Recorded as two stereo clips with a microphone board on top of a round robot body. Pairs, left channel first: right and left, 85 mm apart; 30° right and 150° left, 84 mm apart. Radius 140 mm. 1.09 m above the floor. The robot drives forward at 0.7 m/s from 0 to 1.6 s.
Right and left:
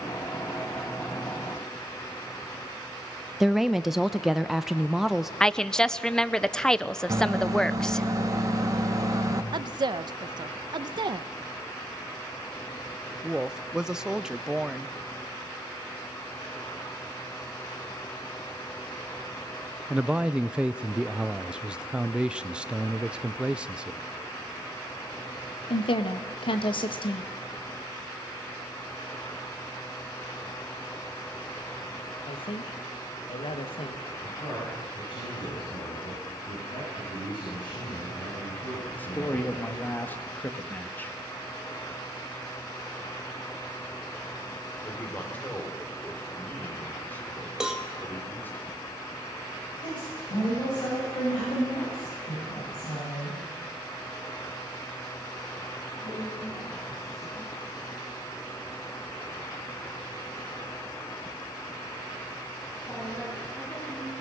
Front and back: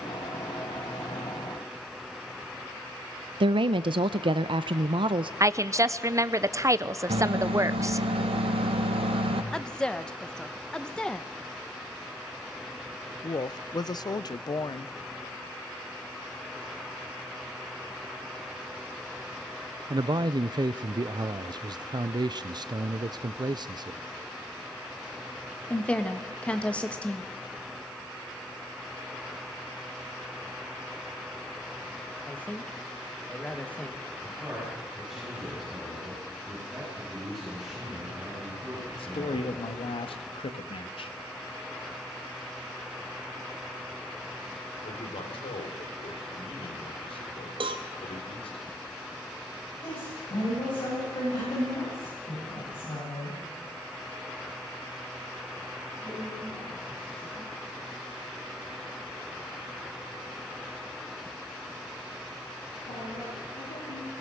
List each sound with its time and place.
3.4 s a woman speaking: 175° left, 0.5 m
5.4 s a woman speaking: 170° right, 0.8 m
7.1 s a microwave: 140° left, 1.1 m
9.5 s a woman speaking: 50° left, 0.7 m
13.2 s a woman speaking: 5° left, 0.6 m
19.9 s a man speaking: 165° left, 0.6 m
25.7 s a woman speaking: 105° right, 1.8 m
32.3 s a man speaking: 105° right, 1.5 m
34.2 s a man speaking: 120° right, 7.5 m
39.0 s a man speaking: 20° right, 1.4 m
44.8 s a man speaking: 20° right, 3.5 m
47.6 s a cowbell: 175° left, 1.2 m
49.8 s a woman speaking: 65° right, 8.5 m
56.0 s a woman speaking: 90° right, 10 m
62.9 s a woman speaking: 20° right, 9.5 m